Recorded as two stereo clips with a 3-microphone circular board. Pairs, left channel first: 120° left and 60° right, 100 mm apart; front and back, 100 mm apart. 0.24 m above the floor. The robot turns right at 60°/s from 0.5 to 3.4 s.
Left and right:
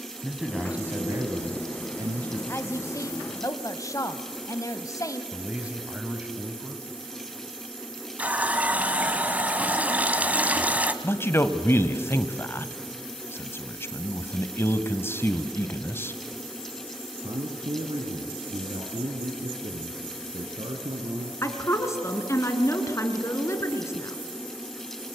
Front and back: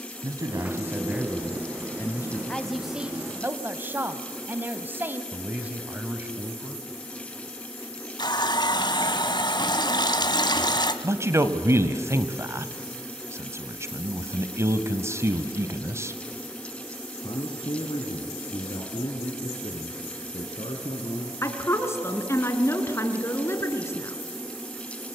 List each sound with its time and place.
0.2 s a man speaking: 145° right, 1.6 m; by 2.4 s 35° right, 1.6 m
2.5 s a woman speaking: 75° left, 1.1 m; by 5.2 s 125° left, 1.1 m
5.3 s a man speaking: 125° right, 1.5 m
8.2 s a running tap: 10° left, 1.2 m
11.0 s a man speaking: 155° left, 1.1 m
17.2 s a man speaking: 30° right, 3 m
21.4 s a woman speaking: 60° left, 3 m